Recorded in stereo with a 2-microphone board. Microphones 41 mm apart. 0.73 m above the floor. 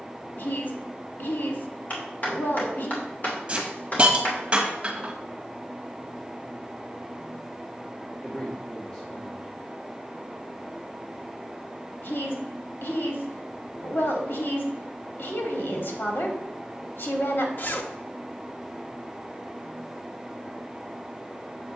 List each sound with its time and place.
0.4 s a woman speaking: 50° left (ahead or behind), 1.8 m
1.9 s a clap: 40° left (ahead or behind), 2.5 m
3.5 s a hiss: 25° right (ahead or behind), 1.4 m
8.2 s a man speaking: 20° left (ahead or behind), 1.8 m
12.0 s a woman speaking: 60° left (ahead or behind), 1.6 m
17.6 s a zipper: 50° left (ahead or behind), 0.8 m